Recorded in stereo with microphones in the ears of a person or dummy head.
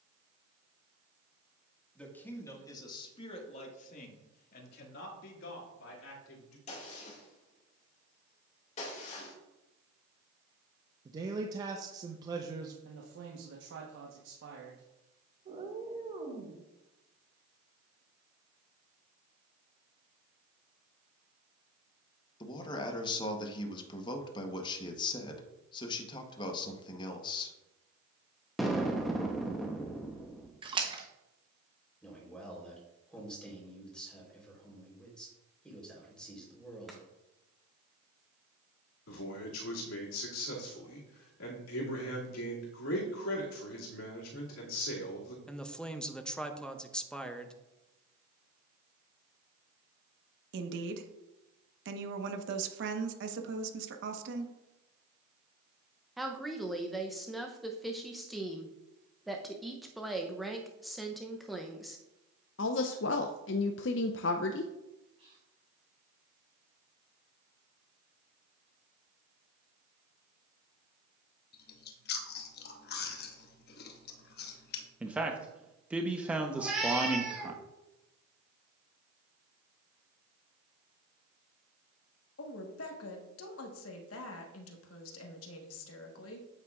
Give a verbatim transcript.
The kingdom is a spirit-like thing and cannot be got by active duty. Daily tasks and pleasures. And the flames of the tripods expired. Oh. The water adder saw that he was provoked by what she had said, so she talked about something else. Knowing well that homestaying youths have ever homely wits, he goes out and sees the world. The voyage was made successfully, and Abraham gained great credit for his management and sale of the... And the flames of the tripods expired. Indeed. And you were one of those friends, I suppose, Mister Austin? How greedily they snuff the fishy steam, that to each blade rank scenting clings. All this wealth, and you pleading poverty? In fact, Bibby found the spawning time. Oh, Rebecca, don't let's say that, interposed Emma Jane hysterically.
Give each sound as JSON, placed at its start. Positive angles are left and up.
{"t": 1.9, "sound": "a man speaking", "side_deg": 5, "distance_m": 1.9}
{"t": 6.7, "sound": "a gunshot", "side_deg": 40, "distance_m": 2.0}
{"t": 11.1, "sound": "a man speaking", "side_deg": -25, "distance_m": 0.7}
{"t": 12.8, "sound": "a man speaking", "side_deg": -75, "distance_m": 1.2}
{"t": 15.4, "sound": "a cat meowing", "side_deg": -30, "distance_m": 1.7}
{"t": 22.4, "sound": "a man speaking", "side_deg": 30, "distance_m": 1.1}
{"t": 28.6, "sound": "an explosion", "side_deg": 0, "distance_m": 0.8}
{"t": 30.6, "sound": "a splash", "side_deg": -25, "distance_m": 0.8}
{"t": 32.0, "sound": "a man speaking", "side_deg": 5, "distance_m": 4.0}
{"t": 36.9, "sound": "chopping", "side_deg": 0, "distance_m": 1.5}
{"t": 39.1, "sound": "a man speaking", "side_deg": 80, "distance_m": 2.5}
{"t": 45.5, "sound": "a man speaking", "side_deg": 5, "distance_m": 0.5}
{"t": 50.5, "sound": "a woman speaking", "side_deg": -70, "distance_m": 1.2}
{"t": 56.2, "sound": "a woman speaking", "side_deg": 0, "distance_m": 0.7}
{"t": 62.6, "sound": "a woman speaking", "side_deg": 65, "distance_m": 0.5}
{"t": 65.2, "sound": "whispering", "side_deg": -35, "distance_m": 1.6}
{"t": 71.5, "sound": "chewing", "side_deg": 50, "distance_m": 0.9}
{"t": 75.0, "sound": "a man speaking", "side_deg": -5, "distance_m": 0.8}
{"t": 76.5, "sound": "a cat meowing", "side_deg": -5, "distance_m": 3.0}
{"t": 82.4, "sound": "a woman speaking", "side_deg": 85, "distance_m": 1.4}